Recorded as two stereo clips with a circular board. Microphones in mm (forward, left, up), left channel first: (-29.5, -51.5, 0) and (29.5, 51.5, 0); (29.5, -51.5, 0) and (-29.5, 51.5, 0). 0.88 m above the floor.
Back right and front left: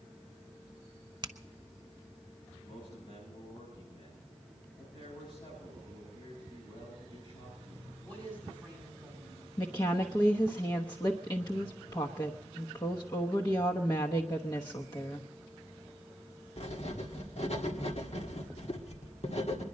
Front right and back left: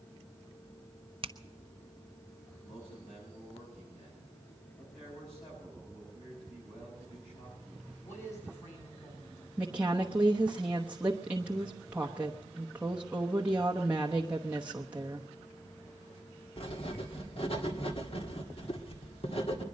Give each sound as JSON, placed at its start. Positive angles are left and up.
{"t": 1.2, "sound": "a finger snap", "azimuth_deg": 100, "distance_m": 0.9}
{"t": 2.6, "sound": "a man speaking", "azimuth_deg": -75, "distance_m": 7.5}
{"t": 8.0, "sound": "a man speaking", "azimuth_deg": -45, "distance_m": 6.0}
{"t": 9.6, "sound": "a woman speaking", "azimuth_deg": -165, "distance_m": 1.0}
{"t": 16.6, "sound": "writing", "azimuth_deg": -95, "distance_m": 1.8}